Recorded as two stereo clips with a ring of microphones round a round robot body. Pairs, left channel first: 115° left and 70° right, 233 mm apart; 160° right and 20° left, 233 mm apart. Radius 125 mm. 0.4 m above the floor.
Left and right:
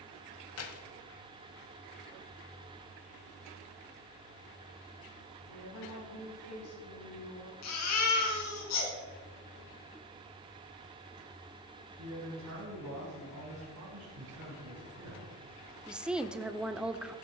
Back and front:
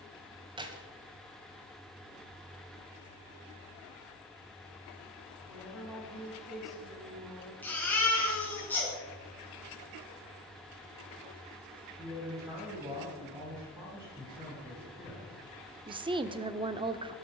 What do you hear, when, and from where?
0.6 s keys jangling: 95° left, 1.5 m
5.5 s a woman speaking: 110° left, 4 m
7.6 s a baby crying: 120° left, 4 m
12.0 s a man speaking: 55° right, 4 m
15.9 s a woman speaking: 10° left, 0.8 m